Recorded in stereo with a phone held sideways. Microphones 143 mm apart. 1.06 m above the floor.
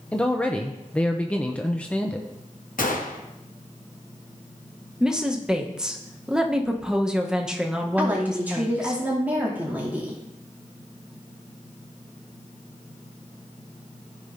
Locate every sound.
0.1 s a man speaking: 10° left (ahead or behind), 0.6 m
2.8 s a gunshot: 85° left, 0.9 m
5.0 s a woman speaking: 5° right (ahead or behind), 1.0 m
8.0 s a woman speaking: 15° right (ahead or behind), 3 m